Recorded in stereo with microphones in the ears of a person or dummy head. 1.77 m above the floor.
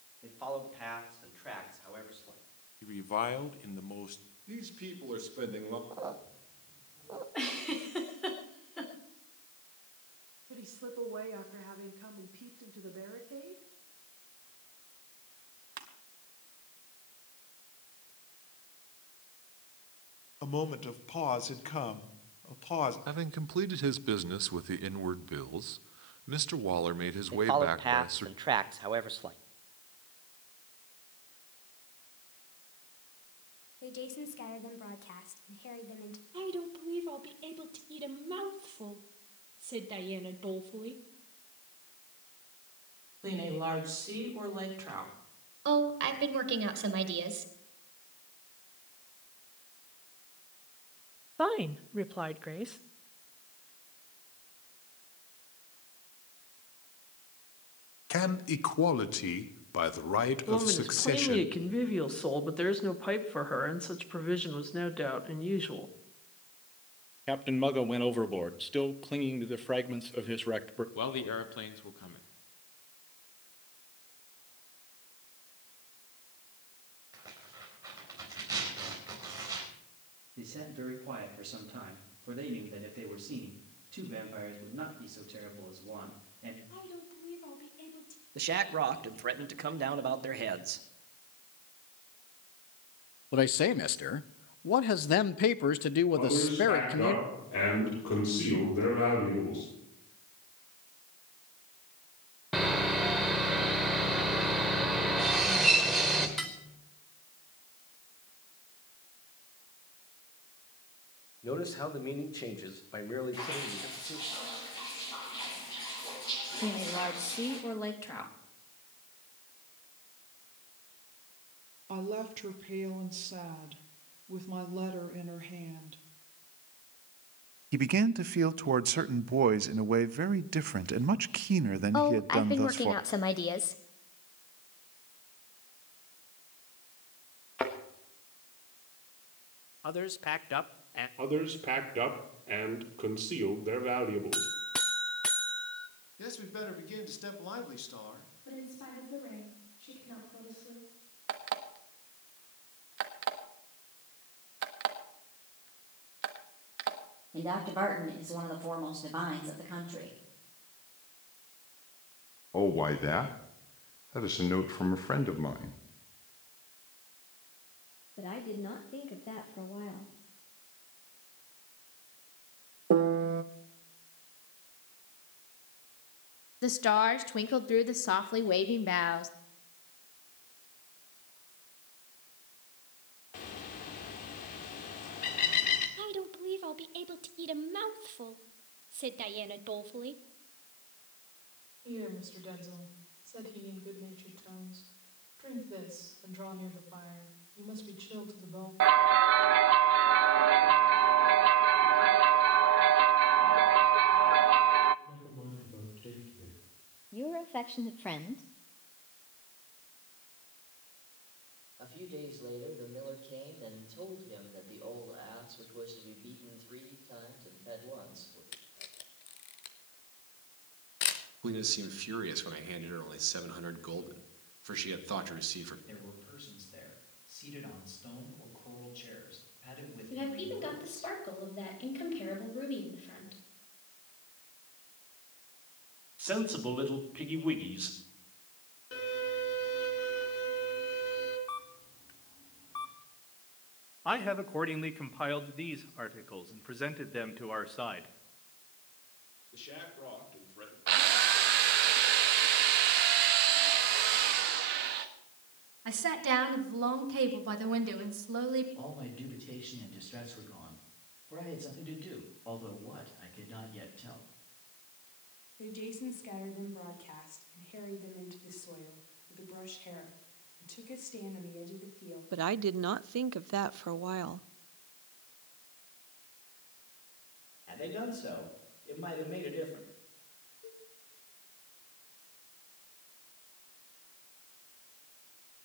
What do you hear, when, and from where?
0.2 s a man speaking: 10° right (ahead or behind), 3.5 m; by 2.4 s centre (ahead or behind), 6.5 m
2.8 s a man speaking: 35° left (ahead or behind), 1.1 m
4.5 s a man speaking: 40° right (ahead or behind), 3.5 m
5.9 s a squeak: 20° right (ahead or behind), 1.0 m
7.3 s a giggle: centre (ahead or behind), 3 m
10.5 s a woman speaking: 65° right (ahead or behind), 2 m
15.8 s crushing: 45° right (ahead or behind), 2 m
20.4 s a man speaking: 30° left (ahead or behind), 1.2 m
23.1 s a man speaking: 60° right (ahead or behind), 0.7 m
27.3 s a man speaking: 25° right (ahead or behind), 0.7 m
33.8 s a woman speaking: 50° left (ahead or behind), 2.5 m
36.3 s a woman speaking: 25° right (ahead or behind), 2.0 m
43.2 s a woman speaking: 15° right (ahead or behind), 6 m
45.6 s a woman speaking: 60° right (ahead or behind), 2.5 m
51.4 s a woman speaking: centre (ahead or behind), 0.7 m
58.1 s a man speaking: 60° left (ahead or behind), 1.2 m
60.5 s a woman speaking: centre (ahead or behind), 1.5 m
67.3 s a man speaking: 5° left (ahead or behind), 1.1 m
71.0 s a man speaking: 80° left, 1.3 m
77.1 s tearing paper: 20° right (ahead or behind), 4 m
80.4 s a man speaking: 45° right (ahead or behind), 4 m
86.7 s a woman speaking: 40° left (ahead or behind), 4.5 m
88.3 s a man speaking: 50° right (ahead or behind), 1.5 m
93.3 s a man speaking: 35° left (ahead or behind), 0.6 m
96.2 s a man speaking: 75° left (ahead or behind), 8.5 m
102.5 s sawing: centre (ahead or behind), 1.5 m
106.4 s dishes clattering: centre (ahead or behind), 1.0 m
111.4 s a man speaking: 15° left (ahead or behind), 2.5 m
113.3 s dripping: 20° left (ahead or behind), 6.5 m
116.6 s a woman speaking: 20° left (ahead or behind), 3.5 m
121.9 s a woman speaking: 35° right (ahead or behind), 1.4 m
127.7 s a man speaking: 50° right (ahead or behind), 0.6 m
131.9 s a woman speaking: 15° left (ahead or behind), 0.8 m
137.6 s a thud: centre (ahead or behind), 1.2 m
139.8 s a man speaking: 65° left (ahead or behind), 0.8 m
141.2 s a man speaking: 35° right (ahead or behind), 2.5 m
144.3 s a buzzer: centre (ahead or behind), 0.5 m
146.2 s a man speaking: 75° left (ahead or behind), 2.5 m
148.4 s a woman speaking: 85° left, 6 m
151.3 s an alarm clock: 50° right (ahead or behind), 1.5 m
157.3 s a woman speaking: 15° right (ahead or behind), 3 m
162.5 s a man speaking: 15° left (ahead or behind), 1.0 m
168.2 s a woman speaking: 30° left (ahead or behind), 1.8 m
172.9 s a piano: 50° right (ahead or behind), 0.7 m
176.6 s a woman speaking: 60° left (ahead or behind), 0.8 m
183.3 s a bird: 40° left (ahead or behind), 1.8 m
186.0 s a woman speaking: 40° right (ahead or behind), 1.4 m
191.8 s a woman speaking: 25° right (ahead or behind), 7.5 m
198.8 s a bell: 60° right (ahead or behind), 0.6 m
205.1 s a man speaking: 35° left (ahead or behind), 7 m
207.1 s a woman speaking: 10° left (ahead or behind), 0.8 m
211.8 s a man speaking: 25° right (ahead or behind), 7.5 m
218.5 s a camera shutter: 40° left (ahead or behind), 1.2 m
221.4 s a man speaking: 75° right (ahead or behind), 2 m
225.9 s a man speaking: 50° left (ahead or behind), 9.5 m
230.1 s a woman speaking: 40° left (ahead or behind), 9 m
236.2 s a man speaking: 10° right (ahead or behind), 3.5 m
238.9 s a violin: 70° left (ahead or behind), 5 m
241.5 s a camera shutter: 25° left (ahead or behind), 1.6 m
244.1 s a man speaking: centre (ahead or behind), 1.1 m
249.5 s a man speaking: 60° left (ahead or behind), 6.5 m
250.9 s a drill: 35° right (ahead or behind), 1.3 m
255.8 s a woman speaking: 65° right (ahead or behind), 3 m
258.8 s a man speaking: 5° left (ahead or behind), 4.5 m
265.6 s a woman speaking: 40° left (ahead or behind), 4 m
272.3 s a woman speaking: 75° right (ahead or behind), 0.5 m
277.7 s a man speaking: 35° left (ahead or behind), 7 m
280.6 s a cowbell: 40° left (ahead or behind), 6 m